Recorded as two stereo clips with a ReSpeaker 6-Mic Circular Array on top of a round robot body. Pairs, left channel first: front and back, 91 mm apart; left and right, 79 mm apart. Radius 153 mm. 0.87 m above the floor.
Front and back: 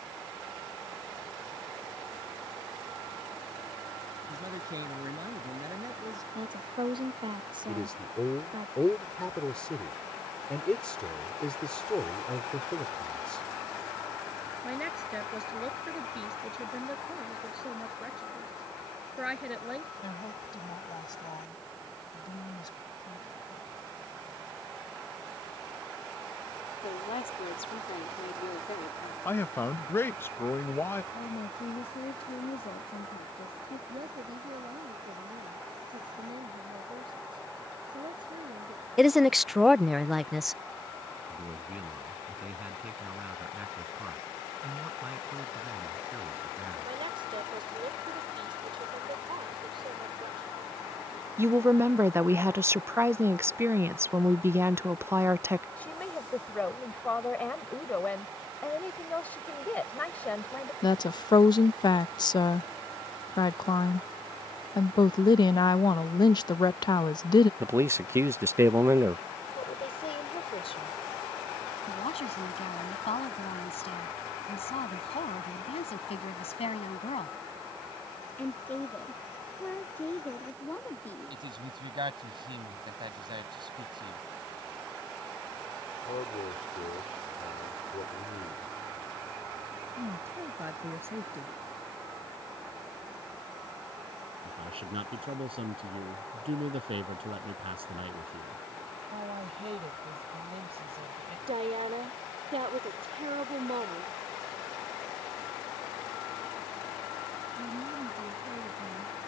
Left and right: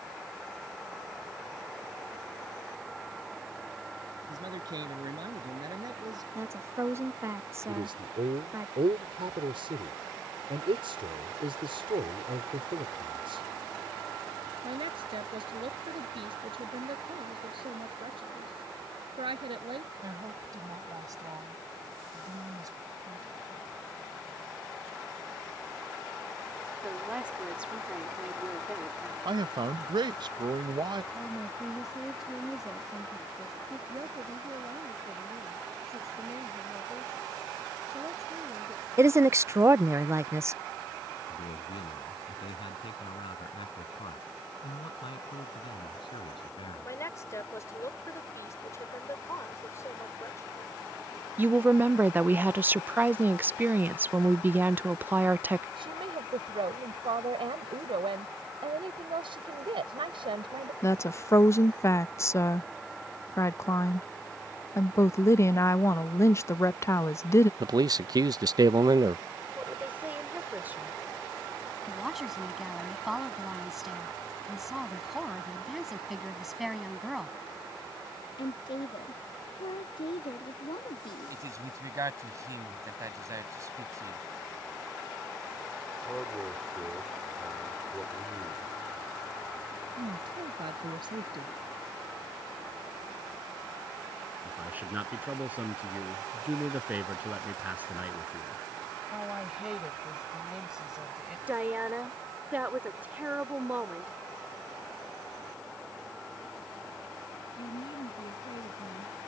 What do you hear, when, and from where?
4.3 s a man speaking: 125° right
6.3 s a woman speaking: 145° right
7.7 s a man speaking: 80° right
14.6 s a woman speaking: 100° right
20.0 s a woman speaking: 45° right
26.8 s a woman speaking: 15° right
29.2 s a man speaking: 65° right
31.1 s a woman speaking: 5° right
33.9 s a woman speaking: 140° right
39.0 s a woman speaking: 95° right
41.3 s a man speaking: 105° left
46.8 s a woman speaking: 145° left
51.4 s a woman speaking: 140° right
55.8 s a woman speaking: 75° right
60.8 s a woman speaking: 35° left
67.6 s a man speaking: 120° right
69.6 s a woman speaking: 20° right
71.9 s a woman speaking: 5° right
78.4 s a woman speaking: 70° left
81.3 s a man speaking: 140° right
86.0 s a man speaking: straight ahead
90.0 s a woman speaking: 115° right
94.5 s a man speaking: 160° right
99.1 s a woman speaking: 170° right
101.5 s a woman speaking: 160° right
107.6 s a woman speaking: 115° left